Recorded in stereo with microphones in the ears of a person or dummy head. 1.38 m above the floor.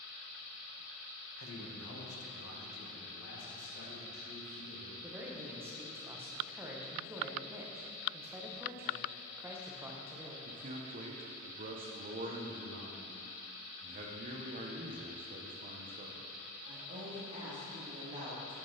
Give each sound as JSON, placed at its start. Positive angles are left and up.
{"t": 1.4, "sound": "a man speaking", "side_deg": 80, "distance_m": 1.4}
{"t": 5.0, "sound": "a man speaking", "side_deg": -15, "distance_m": 0.9}
{"t": 10.4, "sound": "a man speaking", "side_deg": -40, "distance_m": 0.8}
{"t": 16.6, "sound": "a woman speaking", "side_deg": -35, "distance_m": 2.5}